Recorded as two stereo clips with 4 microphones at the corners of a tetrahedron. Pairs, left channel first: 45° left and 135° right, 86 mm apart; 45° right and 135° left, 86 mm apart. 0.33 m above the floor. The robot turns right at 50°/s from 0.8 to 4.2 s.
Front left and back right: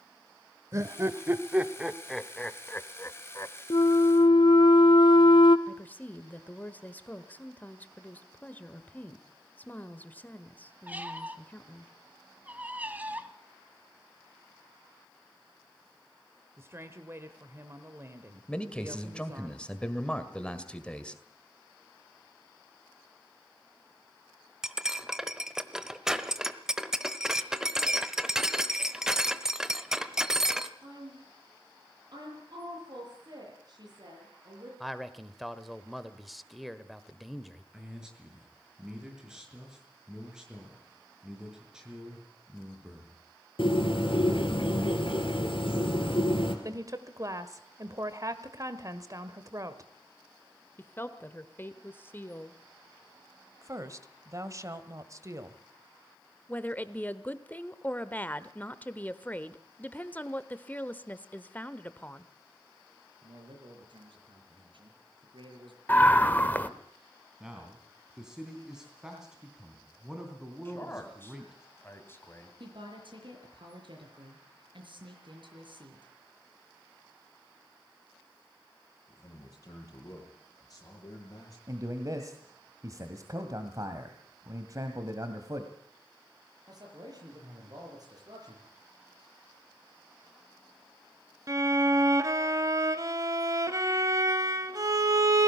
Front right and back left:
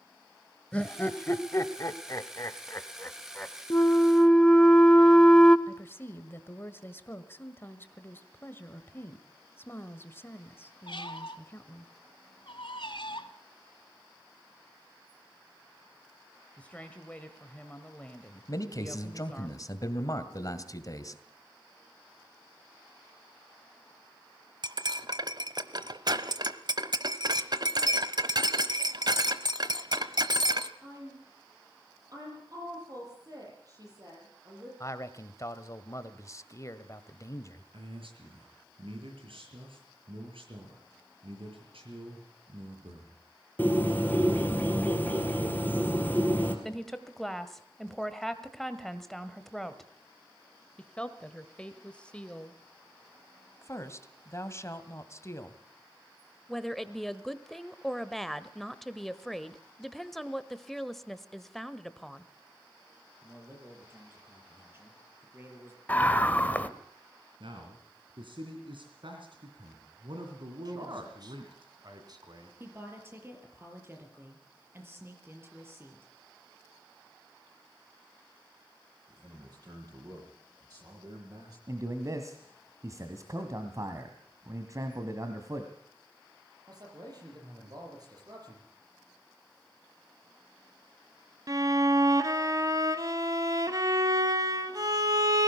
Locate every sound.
0.7 s laughter: 110° right, 1.1 m; by 3.5 s 25° left, 1.1 m
3.7 s a flute: 10° left, 0.7 m; by 5.6 s 35° left, 0.7 m
5.7 s a woman speaking: 10° right, 1.5 m
10.9 s a squeak: 65° right, 1.3 m
16.6 s a woman speaking: 105° right, 1.6 m
18.5 s a man speaking: 30° right, 1.9 m
24.6 s cutlery clinking: 140° left, 1.0 m
30.8 s a woman speaking: 175° right, 9.5 m
34.8 s a man speaking: 45° right, 1.3 m
37.7 s a man speaking: 140° left, 6.5 m
43.6 s a bird: 25° left, 3.5 m
46.6 s a woman speaking: 130° right, 1.6 m
50.8 s a woman speaking: 15° left, 1.1 m
53.6 s a woman speaking: 95° right, 1.6 m
56.5 s a woman speaking: 35° left, 0.9 m
63.2 s a man speaking: 160° right, 6.5 m
65.9 s a scream: straight ahead, 1.5 m
67.4 s a man speaking: 140° left, 3 m
70.7 s a man speaking: 105° left, 3 m
72.6 s a woman speaking: 160° right, 5.5 m
79.1 s a man speaking: 95° left, 10 m
81.7 s a man speaking: straight behind, 1.7 m
86.7 s a man speaking: straight behind, 7.5 m
91.5 s a violin: 175° left, 1.1 m